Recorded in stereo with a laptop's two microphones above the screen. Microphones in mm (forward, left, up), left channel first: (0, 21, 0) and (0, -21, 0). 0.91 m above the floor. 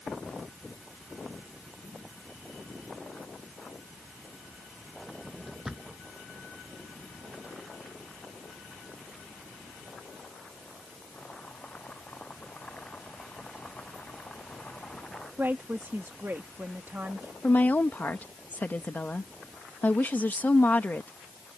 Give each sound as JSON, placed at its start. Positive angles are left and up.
{"t": 5.1, "sound": "a drawer", "side_deg": -10}
{"t": 11.1, "sound": "chopping", "side_deg": 30}
{"t": 15.4, "sound": "a woman speaking", "side_deg": -60}
{"t": 17.4, "sound": "a woman speaking", "side_deg": 45}